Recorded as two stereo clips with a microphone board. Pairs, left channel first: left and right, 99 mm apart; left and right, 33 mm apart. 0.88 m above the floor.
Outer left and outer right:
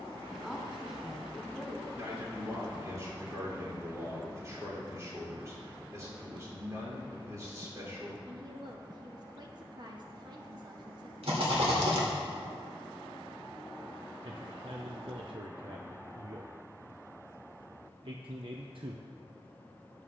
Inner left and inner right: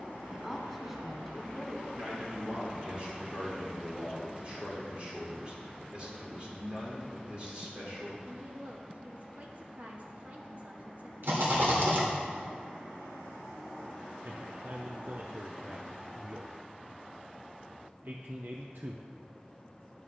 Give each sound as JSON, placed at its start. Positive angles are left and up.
{"t": 0.3, "sound": "a woman speaking", "side_deg": -10, "distance_m": 2.5}
{"t": 2.0, "sound": "a man speaking", "side_deg": -30, "distance_m": 3.5}
{"t": 8.2, "sound": "a woman speaking", "side_deg": -45, "distance_m": 1.2}
{"t": 11.2, "sound": "a rattle", "side_deg": -80, "distance_m": 2.5}
{"t": 14.2, "sound": "a man speaking", "side_deg": -60, "distance_m": 0.6}